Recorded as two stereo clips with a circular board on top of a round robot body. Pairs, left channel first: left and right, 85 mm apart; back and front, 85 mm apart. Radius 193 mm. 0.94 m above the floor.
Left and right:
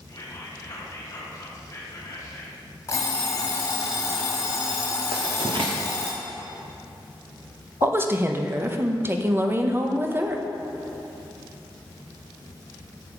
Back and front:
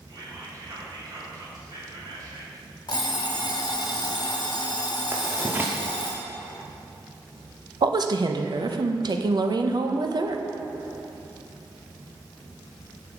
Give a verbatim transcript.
What was to hinder her from taking Lorraine home with her?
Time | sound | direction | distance
0.1 | whispering | 35° left | 3.5 m
2.9 | an alarm clock | 140° left | 1.3 m
5.1 | writing | 65° right | 1.0 m
7.8 | a woman speaking | 30° right | 1.1 m